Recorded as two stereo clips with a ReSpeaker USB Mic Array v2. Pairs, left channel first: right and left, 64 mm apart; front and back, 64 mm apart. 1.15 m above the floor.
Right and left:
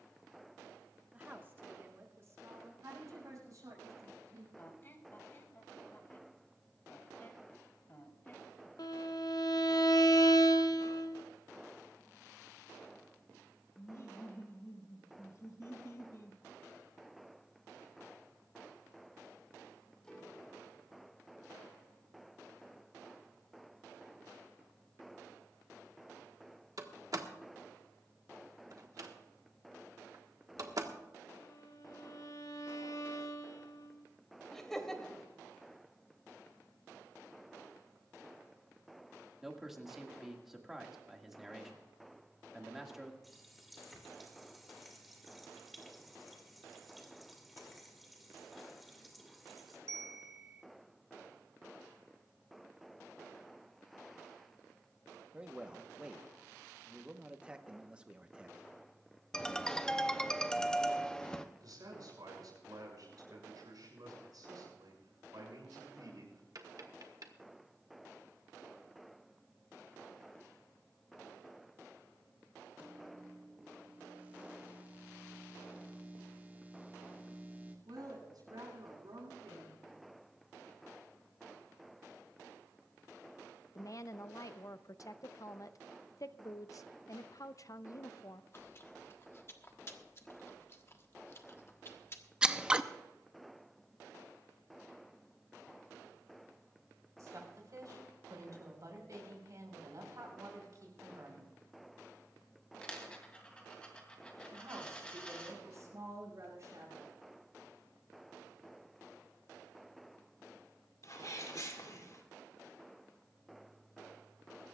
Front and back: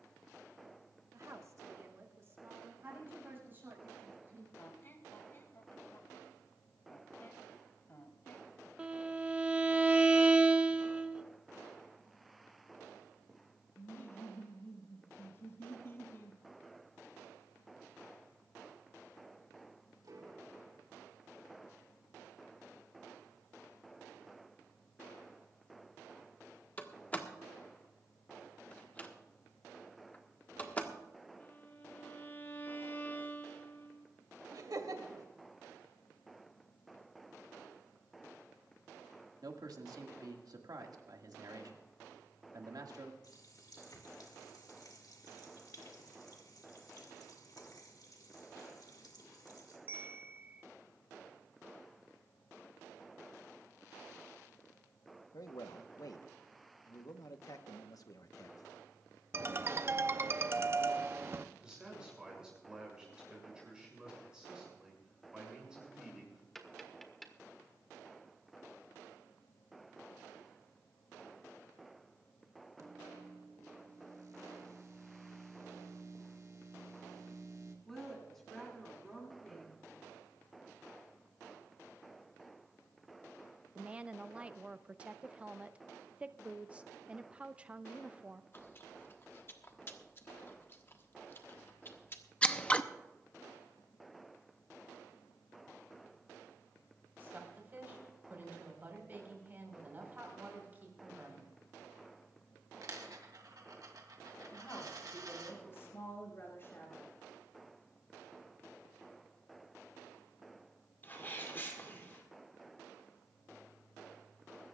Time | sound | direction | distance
1.1 | a woman speaking | 155° left | 1.3 m
2.8 | a woman speaking | 125° left | 6.5 m
4.6 | a squeak | 45° right | 1.5 m
8.8 | a violin | 110° right | 0.6 m
13.8 | laughter | 50° right | 1.4 m
20.0 | a piano | 170° right | 3 m
26.8 | a door slam | 65° left | 1.4 m
31.4 | a violin | 60° right | 0.9 m
34.5 | laughter | 175° right | 2.5 m
39.4 | a man speaking | 175° left | 1.9 m
43.2 | a running tap | straight ahead | 2.5 m
49.9 | a bell | 125° left | 0.8 m
55.3 | a man speaking | 15° left | 1.0 m
59.3 | a ringtone | 165° right | 0.6 m
61.6 | a man speaking | 100° left | 6 m
66.5 | tapping | 85° left | 1.4 m
72.8 | a microwave | 155° left | 1.9 m
77.8 | a woman speaking | 85° left | 8.5 m
83.8 | a woman speaking | 110° right | 0.6 m
88.5 | chewing | 50° right | 1.2 m
92.4 | scissors | 35° left | 0.6 m
97.2 | a woman speaking | 120° left | 4.5 m
102.8 | a dropped coin | 165° right | 2.5 m
104.5 | a woman speaking | 55° left | 6.5 m
111.0 | a sneeze | 55° right | 3 m